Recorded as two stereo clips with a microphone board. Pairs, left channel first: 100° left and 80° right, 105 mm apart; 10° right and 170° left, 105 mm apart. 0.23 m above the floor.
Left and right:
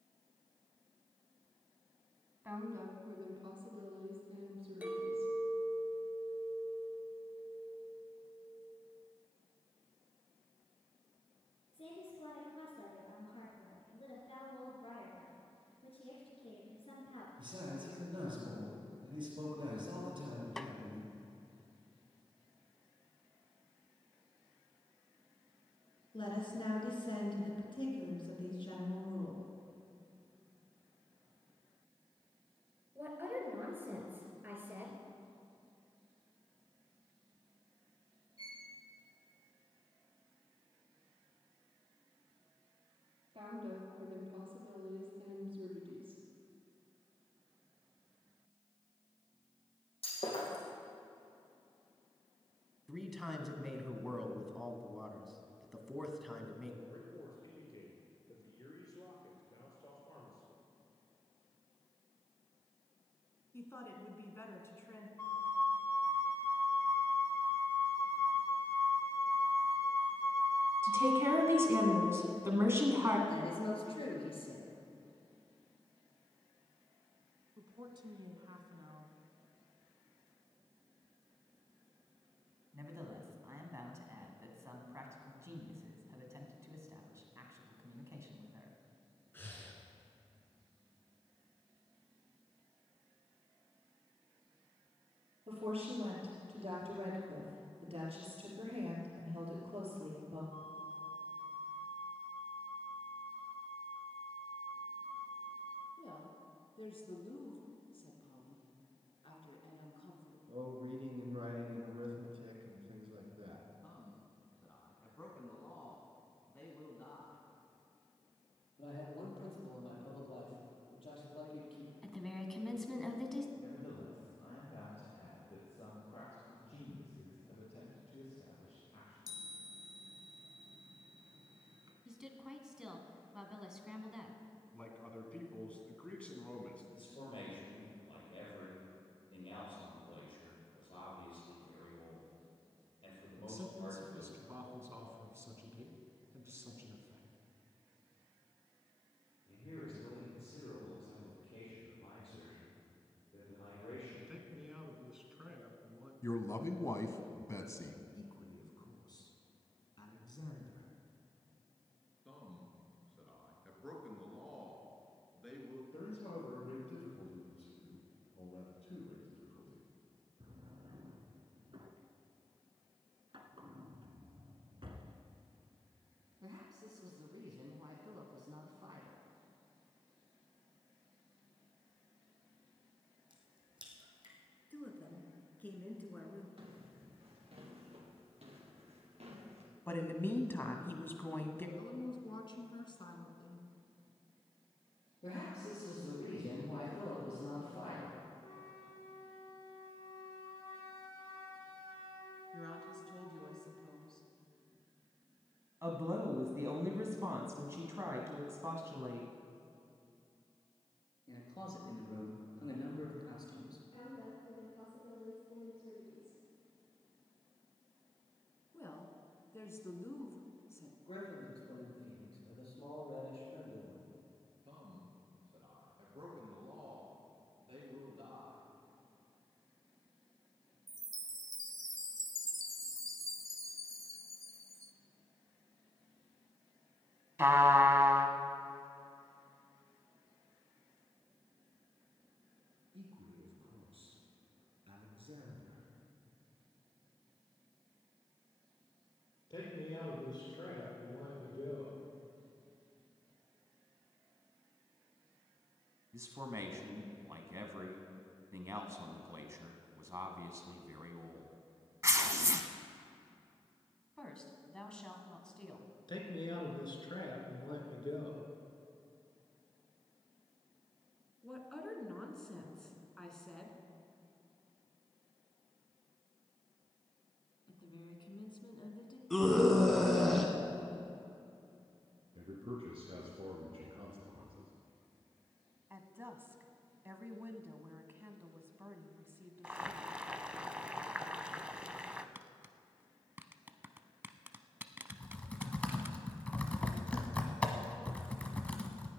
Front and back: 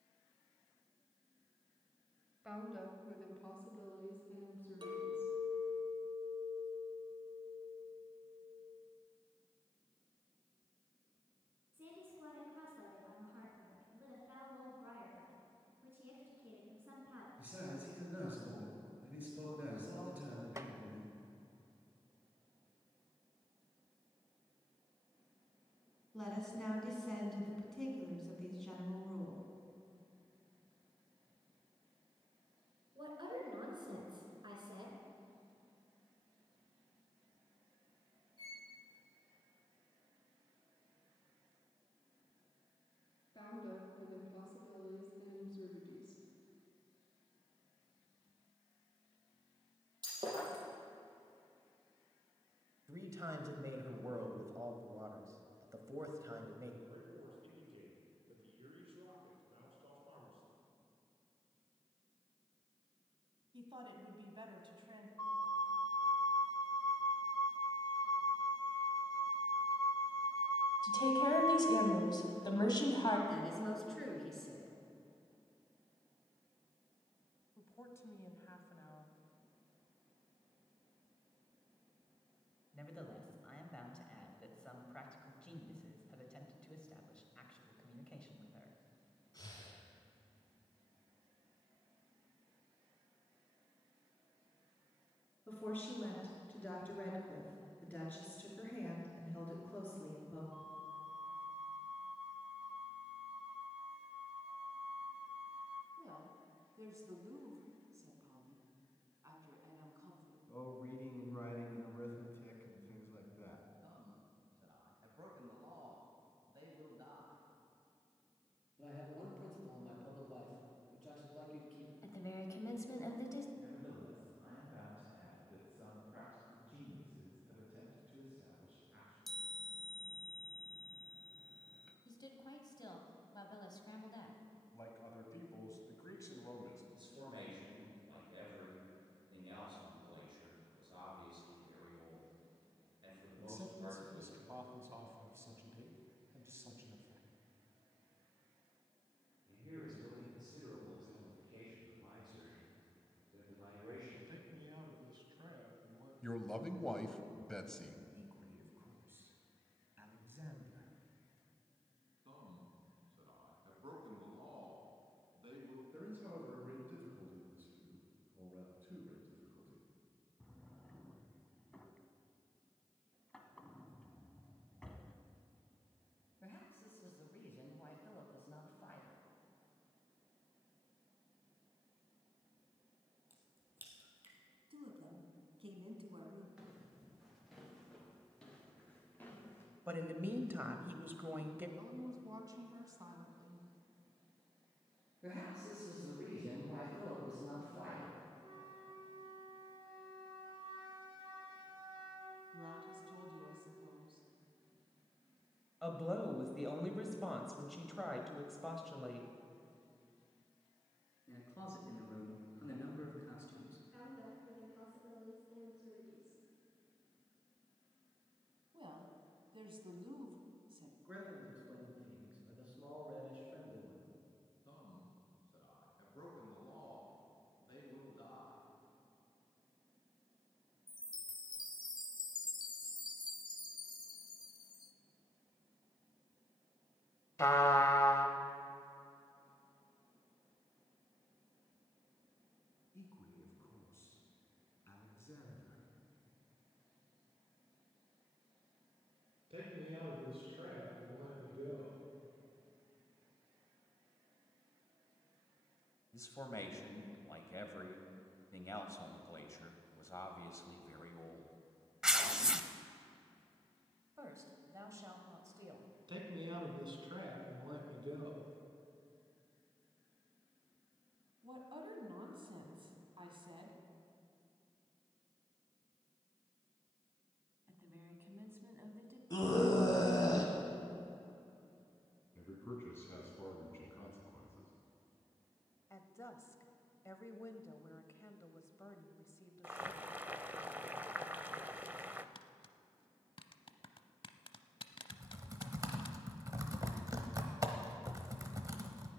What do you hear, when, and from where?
2.4 s a woman speaking: 120° right, 1.6 m; by 5.3 s 80° right, 4.5 m
4.8 s a clink: 150° right, 2 m
11.7 s a woman speaking: 105° left, 2.5 m
17.4 s a man speaking: 115° right, 5.5 m
20.6 s a snare drum: straight behind, 0.6 m
26.1 s a woman speaking: 75° left, 3 m
33.0 s a woman speaking: 150° right, 3.5 m
38.4 s a violin: 125° left, 4.5 m
43.3 s a woman speaking: 55° right, 5 m
50.0 s breaking glass: 120° left, 4.5 m
52.9 s a man speaking: 170° right, 1.5 m
56.8 s a man speaking: 150° left, 4 m
63.5 s a woman speaking: 160° left, 1.8 m
65.2 s a flute: 40° left, 2.0 m
70.8 s a woman speaking: 25° right, 1.9 m
73.3 s a woman speaking: 75° left, 3 m
77.6 s a woman speaking: 65° right, 1.4 m
82.7 s a man speaking: 80° right, 1.8 m
89.3 s breathing: 35° left, 2.0 m
95.5 s a woman speaking: 85° right, 4.5 m
100.5 s a flute: 90° left, 1.3 m
106.0 s a woman speaking: 115° left, 2.5 m
110.5 s a man speaking: 75° right, 2.5 m
113.8 s a man speaking: 150° left, 1.7 m
118.8 s a man speaking: 75° left, 6 m
122.0 s a woman speaking: 15° left, 1.6 m
123.6 s a man speaking: 95° left, 3.5 m
129.3 s a chime: 95° right, 1.4 m
132.1 s a woman speaking: straight ahead, 1.7 m
134.7 s a man speaking: 30° left, 2 m
136.9 s a man speaking: 130° left, 5.5 m
143.4 s a man speaking: 135° right, 1.9 m
149.5 s a man speaking: 120° left, 6 m
154.3 s a man speaking: 160° right, 1.6 m
156.2 s a man speaking: 70° left, 1.1 m
158.1 s a man speaking: 110° left, 1.9 m
162.2 s a man speaking: 170° right, 3 m
165.9 s a man speaking: 100° left, 4 m
170.4 s a drawer: 90° right, 1.3 m
176.4 s a woman speaking: 70° right, 1.5 m
183.3 s a crack: 120° right, 2 m
184.7 s a woman speaking: 175° left, 1.9 m
186.6 s footsteps: 110° right, 4.5 m; by 189.7 s 80° right, 3.5 m
189.9 s a woman speaking: 130° left, 1.1 m
191.8 s a woman speaking: 125° left, 1.7 m
195.2 s a woman speaking: 90° left, 4.5 m
198.4 s a flute: 120° left, 5.5 m
202.5 s a woman speaking: 175° right, 2.5 m
205.8 s a woman speaking: 100° right, 1.1 m
211.3 s a man speaking: 55° left, 3.5 m
213.9 s a woman speaking: 85° left, 4 m
218.7 s a woman speaking: 160° left, 1.8 m
221.1 s a man speaking: 95° left, 4 m
224.7 s a man speaking: 60° right, 4 m
230.9 s a chime: 40° right, 0.8 m
237.4 s a trumpet: 40° right, 0.8 m
242.9 s a man speaking: 75° right, 3.5 m
249.5 s a man speaking: 140° left, 4.5 m
256.1 s a man speaking: 45° right, 1.3 m
262.0 s tearing paper: 110° right, 0.8 m
264.2 s a woman speaking: 170° left, 1.7 m
266.1 s a man speaking: 135° left, 2.5 m
271.4 s a woman speaking: 175° right, 2 m
277.7 s a woman speaking: 110° left, 1.7 m
279.3 s a scream: 15° left, 1.5 m
282.4 s a man speaking: 75° right, 2.0 m
285.9 s a woman speaking: 35° right, 1.0 m
289.6 s boiling: 140° right, 0.5 m
292.4 s tapping: 15° right, 0.6 m
295.1 s typing on a keyboard: 165° left, 1.1 m